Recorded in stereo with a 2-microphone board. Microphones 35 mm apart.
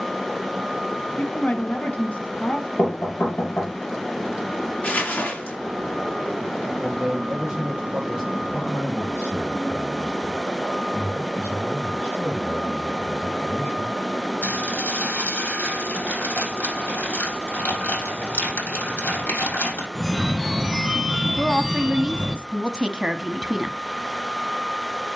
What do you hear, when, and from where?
1.2 s a woman speaking: 40° left (ahead or behind), 1.5 m
2.8 s knocking: 75° left (ahead or behind), 3.5 m
4.8 s crumpling: 50° left (ahead or behind), 3.5 m
6.8 s a man speaking: 25° right (ahead or behind), 4 m
8.4 s a man speaking: 75° left (ahead or behind), 6 m
14.4 s dishes clattering: 60° left (ahead or behind), 5.5 m
19.9 s a phone ringing: centre (ahead or behind), 1.2 m
21.4 s a woman speaking: 30° right (ahead or behind), 1.1 m